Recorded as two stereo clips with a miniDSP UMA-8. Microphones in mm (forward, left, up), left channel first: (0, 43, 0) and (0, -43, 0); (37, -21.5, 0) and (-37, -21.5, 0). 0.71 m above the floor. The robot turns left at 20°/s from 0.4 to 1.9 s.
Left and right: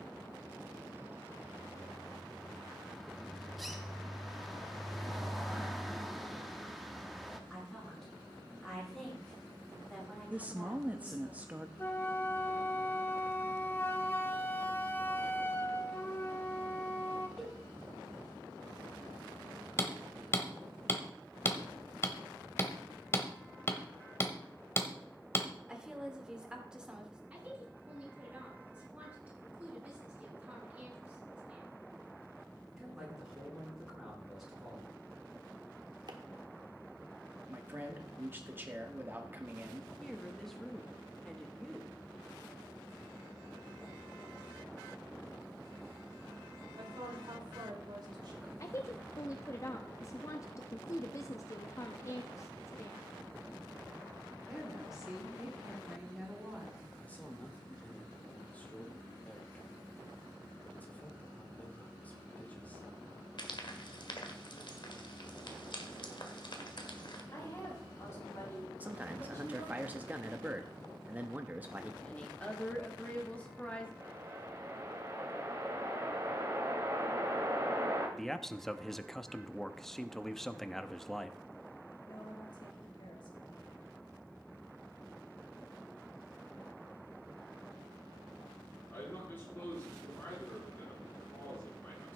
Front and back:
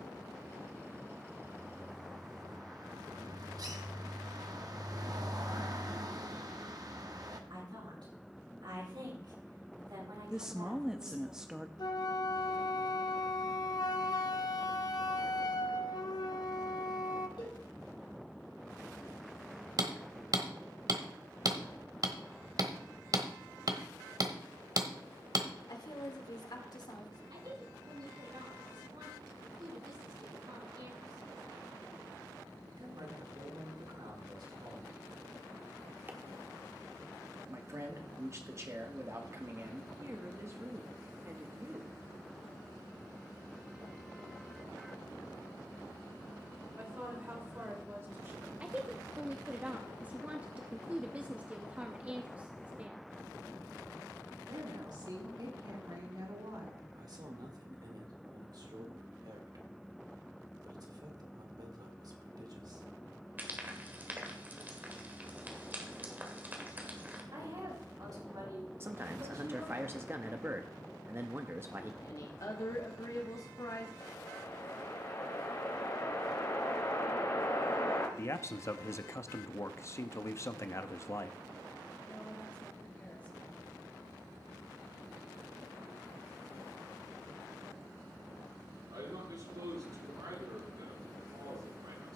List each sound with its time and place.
1.4 s a bird: 170° right, 1.2 m; by 7.4 s straight behind, 1.2 m
7.5 s a woman speaking: 175° left, 7 m
10.3 s a woman speaking: 115° right, 0.6 m
11.8 s a flute: 25° left, 0.8 m
17.4 s a cowbell: straight ahead, 2.5 m
19.8 s hammering: 150° left, 1.0 m
25.7 s a woman speaking: 10° right, 2.5 m
27.3 s a woman speaking: 165° right, 6.5 m
32.7 s a man speaking: 175° right, 7 m
36.1 s chopping: 120° right, 1.2 m
37.5 s a man speaking: 145° right, 1.7 m
40.0 s a woman speaking: 175° left, 1.1 m
46.8 s a woman speaking: 125° right, 2.5 m
48.6 s a woman speaking: 115° left, 0.6 m
54.4 s a woman speaking: 175° right, 6 m
57.0 s a man speaking: 160° left, 2 m
63.4 s frying: 115° left, 1.6 m
67.3 s a woman speaking: 145° left, 5.5 m
68.8 s a man speaking: 150° right, 0.7 m
72.0 s a woman speaking: 20° left, 1.2 m
74.0 s a whoosh: 40° right, 2.5 m
78.2 s a man speaking: 5° left, 0.7 m
82.0 s a woman speaking: 70° left, 3 m
88.9 s a man speaking: 155° left, 7.5 m